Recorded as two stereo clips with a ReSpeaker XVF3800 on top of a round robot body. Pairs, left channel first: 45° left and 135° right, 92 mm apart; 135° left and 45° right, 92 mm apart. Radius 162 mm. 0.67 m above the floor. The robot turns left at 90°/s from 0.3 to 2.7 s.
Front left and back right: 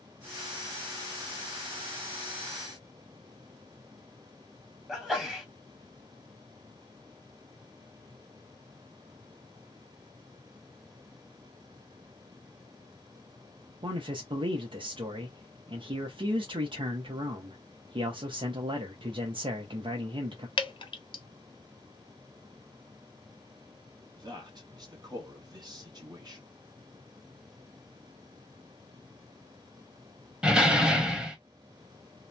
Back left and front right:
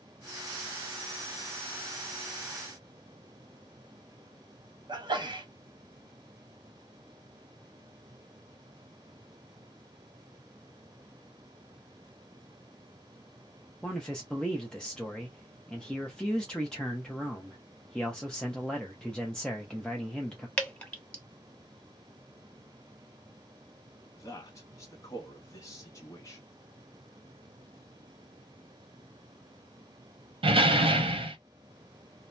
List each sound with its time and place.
4.9 s a sneeze: 45° right, 1.3 m
13.8 s a man speaking: 145° right, 0.8 m
20.6 s dripping: 60° left, 0.9 m
24.2 s a man speaking: 175° right, 1.1 m
30.4 s a door slam: 55° right, 0.9 m